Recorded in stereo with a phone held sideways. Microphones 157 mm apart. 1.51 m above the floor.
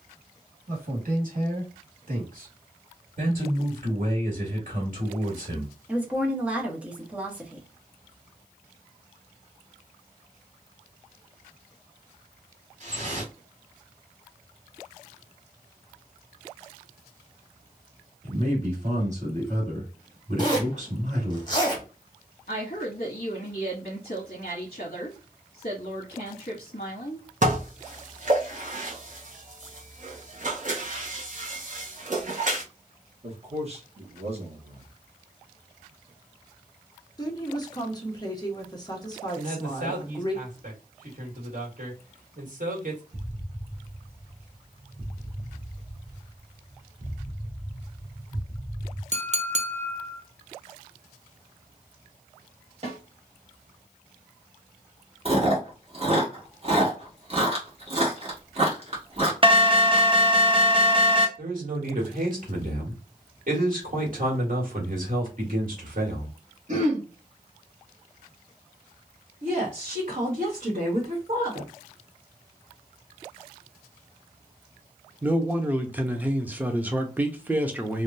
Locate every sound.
0.7 s a man speaking: 60° right (ahead or behind), 1.9 m
3.2 s a man speaking: 65° right (ahead or behind), 1.7 m
5.9 s a woman speaking: 10° right (ahead or behind), 1.1 m
12.8 s dripping: 50° right (ahead or behind), 2 m
18.2 s a man speaking: 50° right (ahead or behind), 1.8 m
20.4 s a zipper: 30° left (ahead or behind), 1.3 m
22.5 s a woman speaking: 60° left (ahead or behind), 1.1 m
27.4 s dishes clattering: 55° right (ahead or behind), 0.9 m
33.2 s a man speaking: 45° right (ahead or behind), 1.0 m
37.2 s a woman speaking: 25° left (ahead or behind), 1.0 m
39.4 s a man speaking: 55° right (ahead or behind), 1.6 m
43.1 s an explosion: 40° right (ahead or behind), 1.4 m
49.1 s a clink: 50° right (ahead or behind), 0.7 m
52.8 s a snare drum: 45° right (ahead or behind), 1.6 m
55.2 s chewing: 40° right (ahead or behind), 1.5 m
59.4 s an alarm: 35° right (ahead or behind), 0.7 m
61.4 s a man speaking: 60° right (ahead or behind), 1.6 m
66.7 s throat clearing: 50° right (ahead or behind), 1.1 m
69.4 s a woman speaking: 60° right (ahead or behind), 1.5 m
75.2 s a man speaking: 10° right (ahead or behind), 0.6 m